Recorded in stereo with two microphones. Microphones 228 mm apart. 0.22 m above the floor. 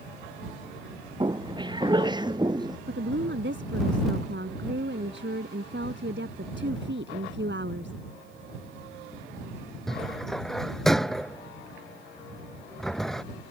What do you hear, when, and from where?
1.2 s footsteps: 20° right (ahead or behind)
2.9 s a woman speaking: 55° right (ahead or behind)
9.9 s a cupboard door: centre (ahead or behind)